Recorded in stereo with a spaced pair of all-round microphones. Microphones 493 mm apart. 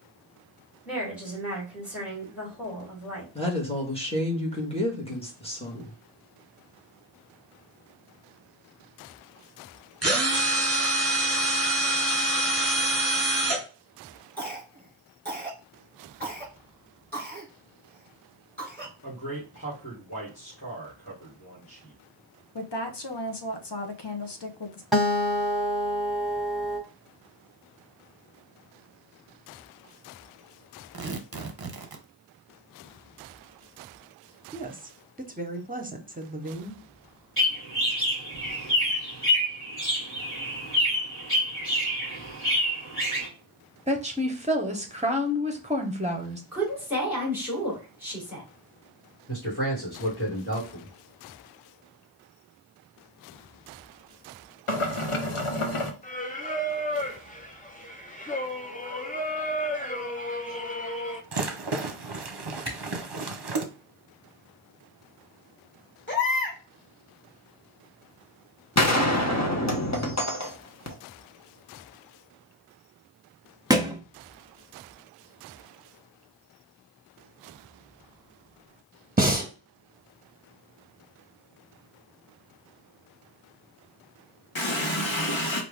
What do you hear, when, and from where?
0.8 s a woman speaking: 5° right (ahead or behind), 3 m
3.4 s a woman speaking: 10° left (ahead or behind), 1.6 m
10.0 s a drill: 30° right (ahead or behind), 1.3 m
14.4 s a cough: 20° right (ahead or behind), 2 m
19.0 s a man speaking: 30° left (ahead or behind), 2.0 m
22.6 s a woman speaking: 55° left (ahead or behind), 0.7 m
24.9 s a guitar: centre (ahead or behind), 2.5 m
30.9 s tearing paper: 45° right (ahead or behind), 0.6 m
34.5 s a woman speaking: 15° right (ahead or behind), 0.8 m
37.4 s a bird: 25° left (ahead or behind), 2.5 m
43.9 s a woman speaking: 15° right (ahead or behind), 1.0 m
46.5 s a woman speaking: 5° right (ahead or behind), 3 m
49.3 s a man speaking: 25° left (ahead or behind), 2.5 m
54.7 s boiling: 80° left, 0.8 m
56.0 s singing: 15° left (ahead or behind), 0.7 m
61.3 s a rattle: 55° right (ahead or behind), 0.7 m
62.6 s a camera shutter: 15° left (ahead or behind), 3.5 m
66.1 s a baby crying: 25° left (ahead or behind), 1.6 m
68.8 s a gunshot: 30° left (ahead or behind), 0.9 m
73.7 s a thud: 10° right (ahead or behind), 0.7 m
79.2 s breathing: 15° right (ahead or behind), 1.1 m
84.5 s a running tap: 65° left (ahead or behind), 1.1 m